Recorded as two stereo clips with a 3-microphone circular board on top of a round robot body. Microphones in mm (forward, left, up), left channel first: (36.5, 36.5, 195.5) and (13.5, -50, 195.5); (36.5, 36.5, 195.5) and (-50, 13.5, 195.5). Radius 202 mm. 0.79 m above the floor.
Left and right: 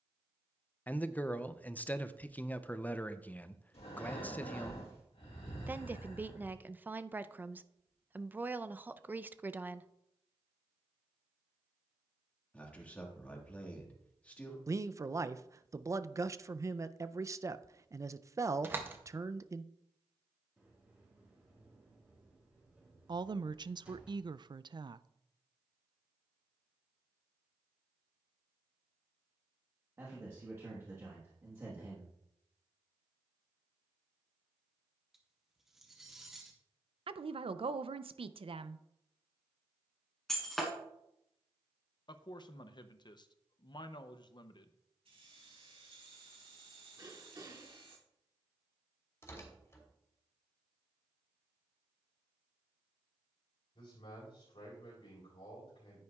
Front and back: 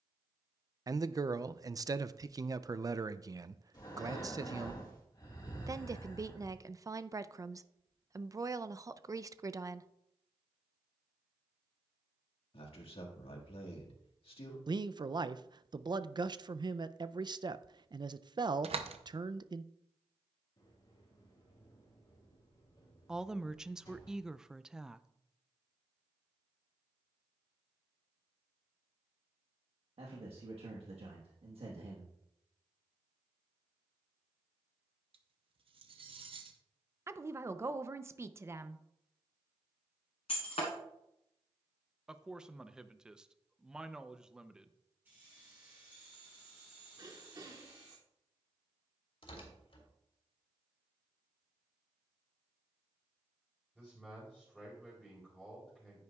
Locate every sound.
0.9 s a man speaking: 145° left, 0.5 m
3.7 s breathing: 65° left, 2 m
5.7 s a woman speaking: 160° right, 0.6 m
12.5 s a man speaking: straight ahead, 2.0 m
14.7 s a man speaking: 150° right, 0.6 m
18.6 s a door slam: 170° right, 0.7 m
20.6 s a sliding door: 25° right, 3.5 m
23.1 s a woman speaking: 85° right, 0.5 m
30.0 s a man speaking: 165° right, 1.4 m
35.1 s cutlery clinking: 170° left, 0.8 m
37.1 s a woman speaking: 105° right, 0.6 m
40.3 s breaking glass: 10° right, 1.2 m
42.1 s a man speaking: 115° left, 0.7 m
45.0 s keys jangling: 95° right, 5.5 m
47.0 s throat clearing: 135° right, 1.4 m
49.2 s tearing paper: 15° left, 3 m
53.8 s a man speaking: 110° left, 4 m